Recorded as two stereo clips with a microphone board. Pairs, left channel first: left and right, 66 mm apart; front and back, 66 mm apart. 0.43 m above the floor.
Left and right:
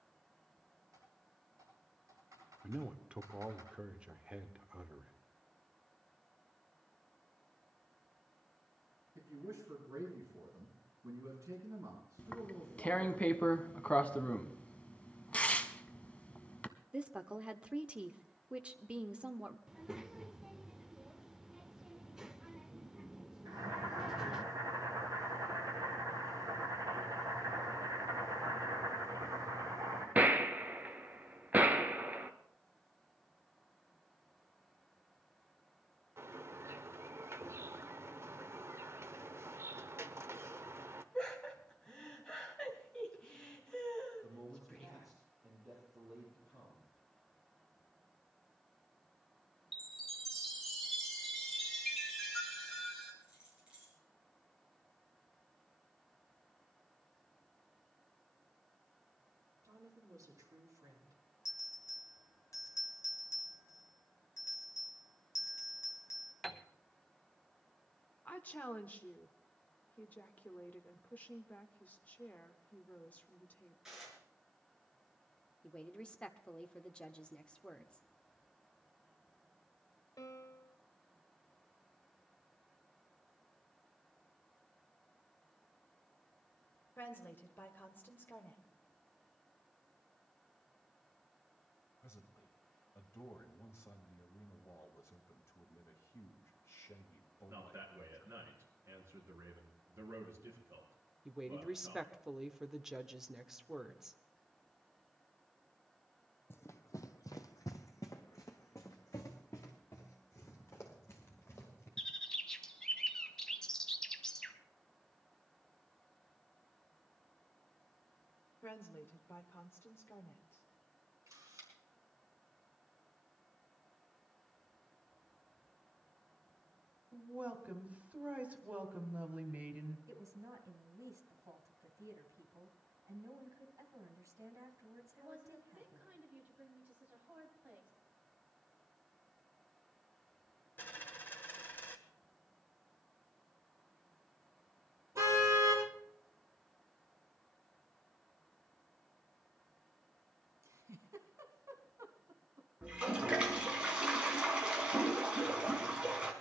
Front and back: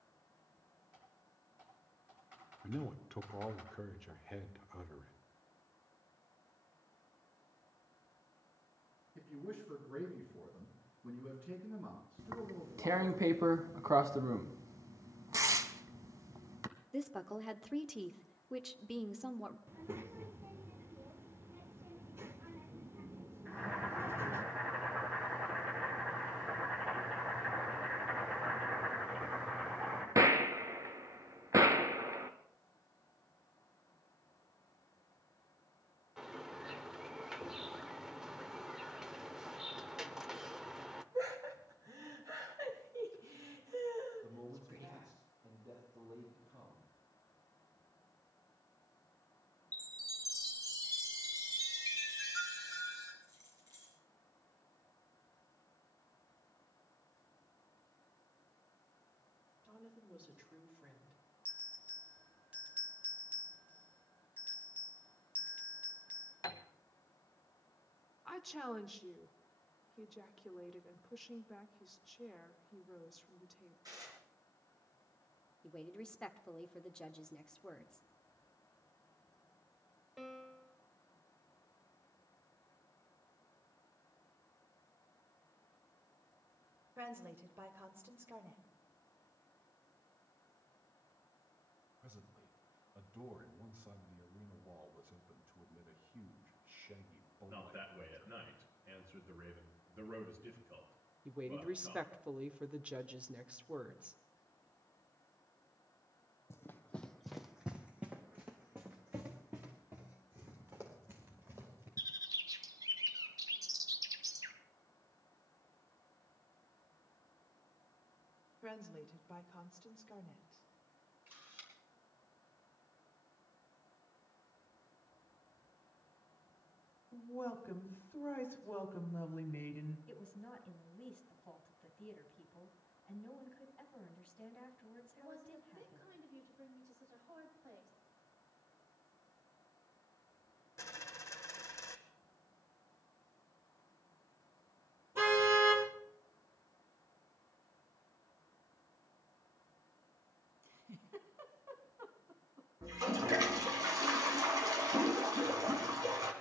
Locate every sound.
0.9 s typing on a keyboard: 120° right, 8.5 m
2.6 s a man speaking: 75° right, 0.7 m
9.2 s a man speaking: 130° right, 4.5 m
12.2 s tearing paper: 155° left, 0.6 m
16.9 s a woman speaking: 100° right, 0.7 m
19.7 s a child speaking: 165° right, 0.5 m
23.4 s boiling: 120° right, 7 m
30.1 s a gunshot: 150° right, 0.9 m
36.2 s a bird: 100° right, 0.7 m
41.1 s laughter: 165° left, 3.5 m
44.2 s a man speaking: straight behind, 8 m
49.7 s a chime: 175° left, 3.5 m
53.2 s keys jangling: 165° right, 5 m
59.6 s a woman speaking: 110° right, 4 m
61.5 s a bell: 115° left, 1.6 m
66.4 s a piano: straight ahead, 0.8 m
68.2 s a woman speaking: 85° left, 0.8 m
73.8 s dishes clattering: 170° right, 4 m
75.6 s a woman speaking: 50° left, 0.7 m
80.2 s a piano: 95° left, 0.9 m
87.0 s a woman speaking: 140° left, 1.7 m
92.0 s a man speaking: 125° left, 2.5 m
97.5 s a man speaking: 140° right, 4.5 m
101.2 s a woman speaking: 155° right, 0.8 m
106.5 s running footsteps: 40° left, 0.9 m; by 111.9 s 140° left, 5 m
112.0 s a bird: 170° left, 0.7 m
118.6 s a woman speaking: 70° left, 1.1 m
121.3 s a camera shutter: 125° right, 4 m
127.1 s a woman speaking: 35° right, 1.9 m
130.1 s a woman speaking: 75° right, 2 m
135.2 s a woman speaking: 155° right, 3 m
140.8 s a dropped coin: 35° left, 1.0 m
145.2 s a car horn: 130° right, 5.5 m
150.6 s a giggle: 130° right, 1.2 m
152.8 s a toilet flushing: 165° right, 2.0 m